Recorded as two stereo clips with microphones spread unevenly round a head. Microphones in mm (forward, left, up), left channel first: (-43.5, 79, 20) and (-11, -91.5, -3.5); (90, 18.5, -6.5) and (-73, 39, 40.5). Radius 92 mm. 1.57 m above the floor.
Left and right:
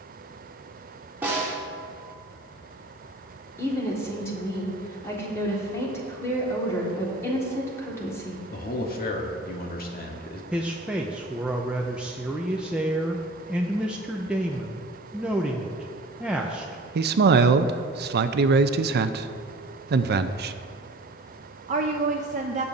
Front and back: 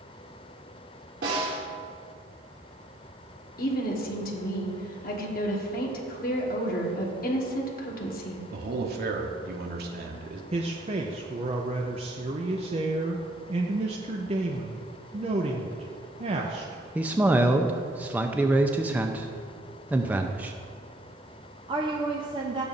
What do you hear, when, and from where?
1.2 s a snare drum: 160° right, 2.5 m
3.6 s a woman speaking: 25° left, 1.7 m
8.5 s a man speaking: 140° left, 1.1 m
10.5 s a man speaking: 170° right, 0.6 m
16.9 s a man speaking: 110° right, 0.6 m
21.7 s a woman speaking: 130° right, 0.7 m